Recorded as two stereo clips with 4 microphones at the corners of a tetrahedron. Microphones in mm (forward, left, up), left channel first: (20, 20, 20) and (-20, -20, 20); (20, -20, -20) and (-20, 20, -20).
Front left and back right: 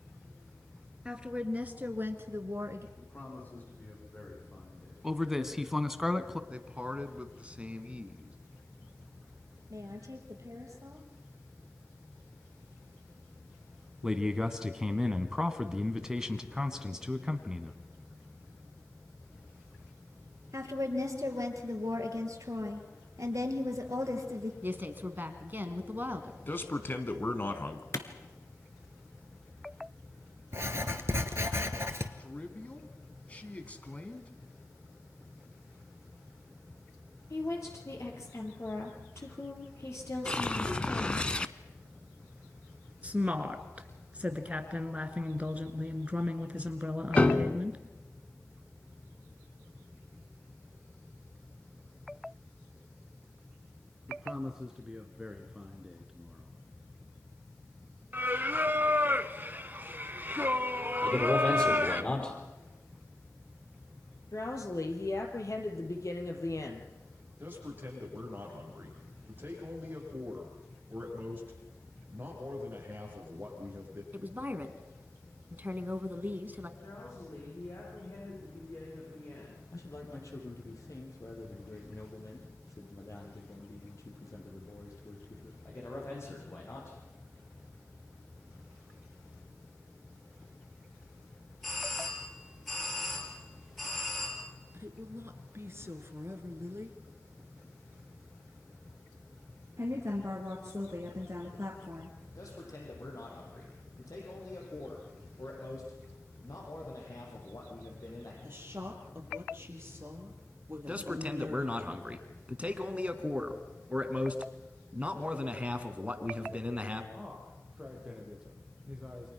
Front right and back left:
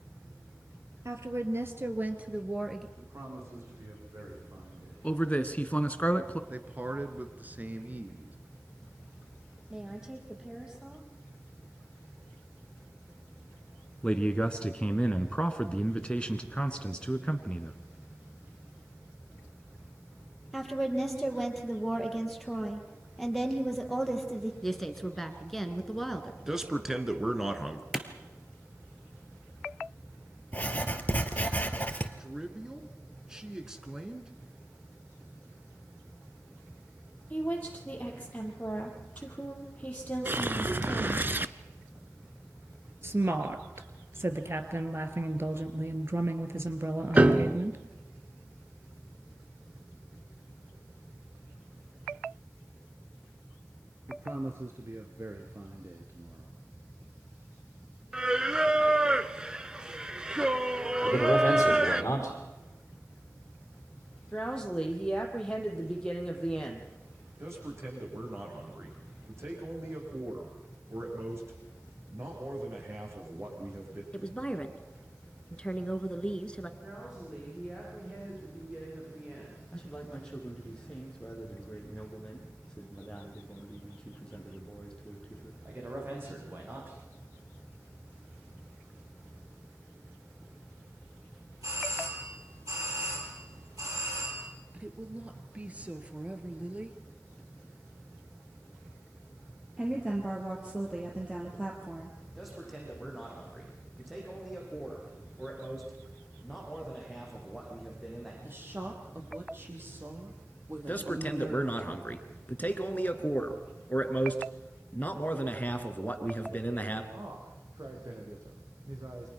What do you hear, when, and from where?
1.1 s a woman speaking: 150° left, 2.5 m; by 2.9 s 135° right, 1.9 m
3.0 s a man speaking: 100° left, 8.5 m
5.0 s a man speaking: 60° right, 1.3 m
6.5 s a man speaking: 170° left, 1.7 m
9.7 s a woman speaking: 150° right, 4.5 m
14.0 s a man speaking: 75° right, 1.2 m
20.5 s a woman speaking: 135° right, 3 m
24.6 s a woman speaking: 130° right, 1.8 m
26.5 s a man speaking: 60° left, 1.9 m
27.9 s a clap: 50° left, 1.7 m
30.5 s writing: 105° right, 1.6 m
32.2 s a man speaking: 70° left, 1.8 m
37.3 s a woman speaking: 20° left, 4.5 m
40.2 s a whoosh: 110° left, 0.7 m
43.0 s a woman speaking: 165° left, 2 m
47.2 s a piano: 95° left, 1.3 m
54.1 s a man speaking: 150° left, 1.7 m
58.1 s singing: 160° right, 0.8 m
61.0 s a man speaking: 15° right, 5 m
64.3 s a woman speaking: 30° left, 3.5 m
67.4 s a man speaking: 170° left, 9 m
74.1 s a woman speaking: 105° right, 1.6 m
76.8 s a woman speaking: 60° left, 9 m
79.7 s a man speaking: 30° left, 4.5 m
85.7 s a man speaking: 85° left, 9 m
91.6 s a doorbell: 130° left, 5.5 m
94.7 s a woman speaking: 165° right, 1.9 m
99.8 s a woman speaking: 150° right, 2.5 m
102.3 s a man speaking: 45° left, 6 m
108.4 s a woman speaking: straight behind, 4.5 m
110.9 s a man speaking: 85° right, 2 m
117.1 s a man speaking: 145° left, 5.5 m